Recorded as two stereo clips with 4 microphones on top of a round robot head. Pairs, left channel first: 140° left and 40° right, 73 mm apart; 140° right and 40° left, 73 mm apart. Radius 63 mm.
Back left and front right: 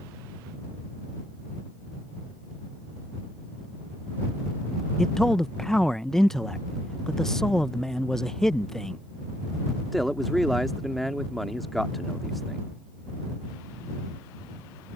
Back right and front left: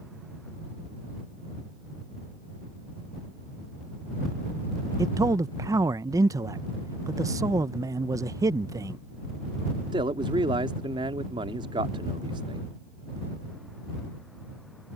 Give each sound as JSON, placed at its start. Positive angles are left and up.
{"t": 5.0, "sound": "a man speaking", "azimuth_deg": 60}
{"t": 9.9, "sound": "a man speaking", "azimuth_deg": 55}